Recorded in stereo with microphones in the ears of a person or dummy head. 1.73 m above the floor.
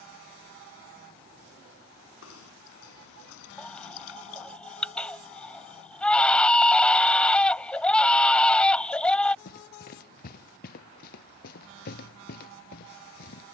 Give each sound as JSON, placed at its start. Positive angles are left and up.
{"t": 2.2, "sound": "knocking", "side_deg": 85}
{"t": 3.6, "sound": "a baby crying", "side_deg": 10}
{"t": 9.4, "sound": "running footsteps", "side_deg": 50}